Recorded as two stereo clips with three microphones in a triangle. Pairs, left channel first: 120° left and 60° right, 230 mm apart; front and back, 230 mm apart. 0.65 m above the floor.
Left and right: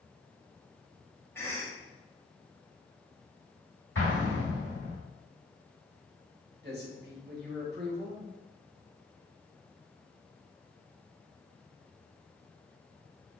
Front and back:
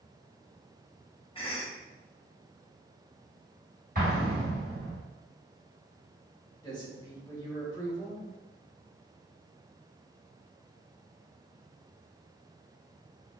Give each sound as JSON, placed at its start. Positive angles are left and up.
{"t": 1.4, "sound": "a cough", "azimuth_deg": 50, "distance_m": 0.9}
{"t": 4.0, "sound": "an explosion", "azimuth_deg": 130, "distance_m": 1.9}
{"t": 6.6, "sound": "a man speaking", "azimuth_deg": -65, "distance_m": 1.2}